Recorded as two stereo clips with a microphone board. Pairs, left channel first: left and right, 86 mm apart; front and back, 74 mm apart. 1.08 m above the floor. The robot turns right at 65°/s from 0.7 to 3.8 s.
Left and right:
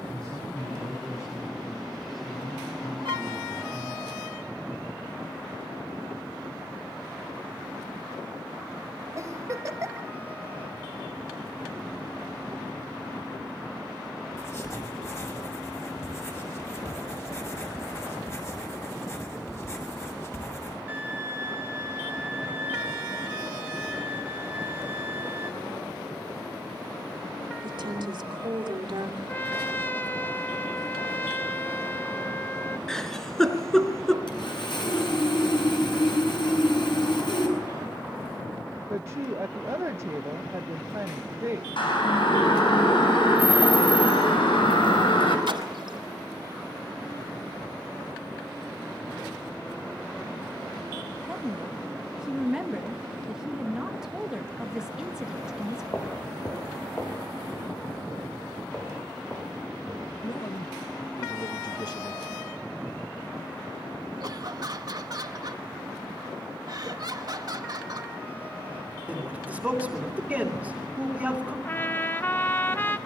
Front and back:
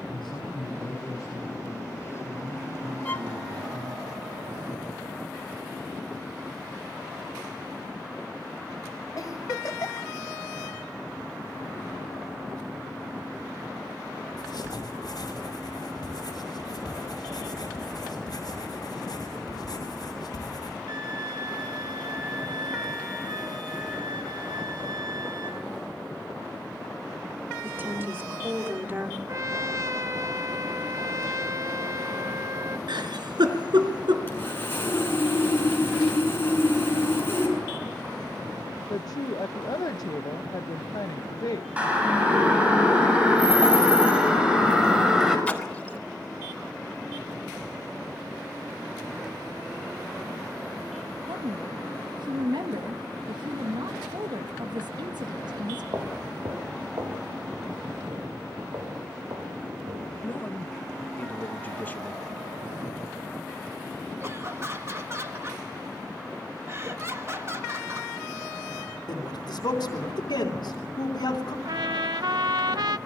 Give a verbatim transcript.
Cold and dark. The two at the other table had been planning a date. Important to remember that he had not told her of this incident in his home. The spokesman of the pianist, who we have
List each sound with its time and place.
0.1 s a man speaking: 5° left, 7 m; by 4.0 s 155° right, 7 m
3.0 s a violin: 70° right, 1.5 m; by 3.3 s 55° right, 1.5 m
9.2 s a giggle: 40° right, 2.5 m
14.4 s writing: 35° left, 6.5 m
20.9 s a violin: 155° right, 8 m
27.6 s a woman speaking: 115° right, 2.5 m
29.3 s a trumpet: 150° left, 1.0 m
32.9 s a giggle: 175° left, 3.5 m
34.3 s sawing: 60° left, 8 m
38.9 s a woman speaking: 30° right, 0.7 m
41.8 s a siren: 110° left, 8 m; by 45.4 s 100° left, 6.5 m
45.5 s a splash: 75° right, 3 m
51.3 s a woman speaking: 170° right, 1.4 m
55.9 s footsteps: 150° left, 6 m; by 60.1 s 165° left, 8.5 m
60.2 s a man speaking: 65° left, 1.5 m
64.2 s laughter: 125° right, 2.0 m
69.1 s a man speaking: 10° right, 3.5 m
71.7 s a trumpet: 155° left, 1.0 m